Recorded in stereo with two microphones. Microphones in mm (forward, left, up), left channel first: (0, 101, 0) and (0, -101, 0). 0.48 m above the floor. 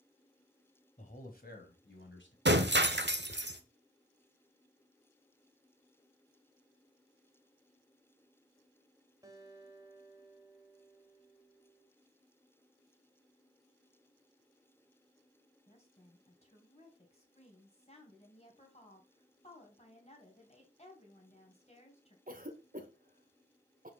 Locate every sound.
1.0 s a man speaking: 40° left (ahead or behind), 2 m; by 2.4 s 65° left (ahead or behind), 3 m
2.5 s breaking glass: 60° right (ahead or behind), 1.1 m
9.2 s a guitar: 15° right (ahead or behind), 2.5 m
15.7 s a woman speaking: 30° left (ahead or behind), 3 m
22.3 s a cough: 45° right (ahead or behind), 1.2 m